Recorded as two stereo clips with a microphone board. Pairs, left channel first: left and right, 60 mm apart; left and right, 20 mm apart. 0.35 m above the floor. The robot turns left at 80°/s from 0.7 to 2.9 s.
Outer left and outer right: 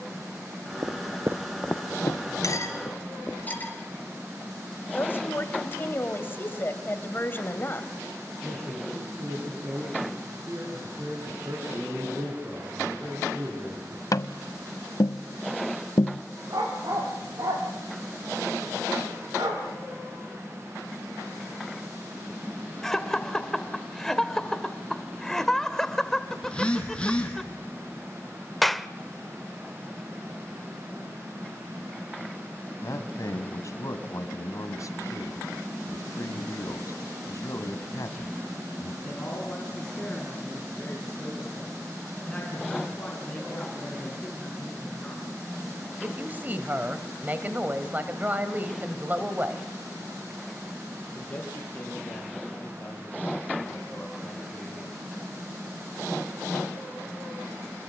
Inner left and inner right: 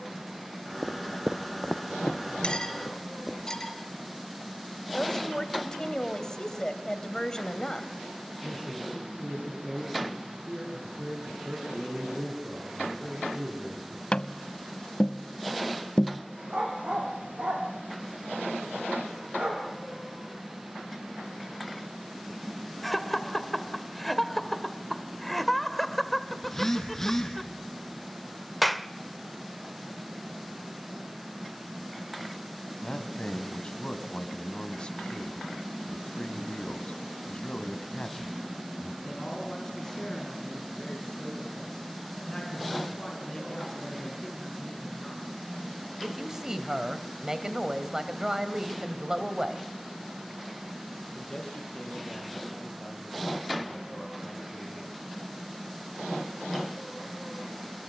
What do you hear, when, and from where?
0.8 s footsteps: 45° right (ahead or behind), 0.8 m; by 3.4 s 25° left (ahead or behind), 2.5 m
2.4 s cutlery clinking: 60° left (ahead or behind), 3.5 m; by 3.7 s 25° left (ahead or behind), 3.5 m
5.0 s a woman speaking: 40° left (ahead or behind), 2 m
8.4 s a man speaking: 50° right (ahead or behind), 6 m
14.1 s tapping: 75° left (ahead or behind), 0.8 m
16.5 s a dog barking: 85° right, 6.5 m
22.8 s laughter: 10° left (ahead or behind), 1.6 m
26.4 s a phone buzzing: 15° left (ahead or behind), 3 m
28.6 s a clap: centre (ahead or behind), 0.6 m
32.8 s a man speaking: 60° left (ahead or behind), 2 m
39.0 s a man speaking: 10° left (ahead or behind), 4.5 m
46.0 s a woman speaking: 30° right (ahead or behind), 1.6 m
51.1 s a man speaking: 25° left (ahead or behind), 8.5 m